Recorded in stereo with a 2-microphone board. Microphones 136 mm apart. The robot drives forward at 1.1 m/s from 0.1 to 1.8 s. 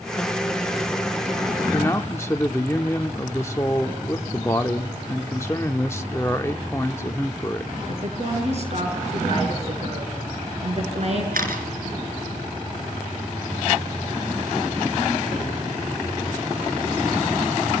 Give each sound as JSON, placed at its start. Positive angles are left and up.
{"t": 1.7, "sound": "a man speaking", "side_deg": 20, "distance_m": 0.7}
{"t": 7.9, "sound": "a woman speaking", "side_deg": -50, "distance_m": 6.0}
{"t": 11.3, "sound": "a camera shutter", "side_deg": -85, "distance_m": 3.0}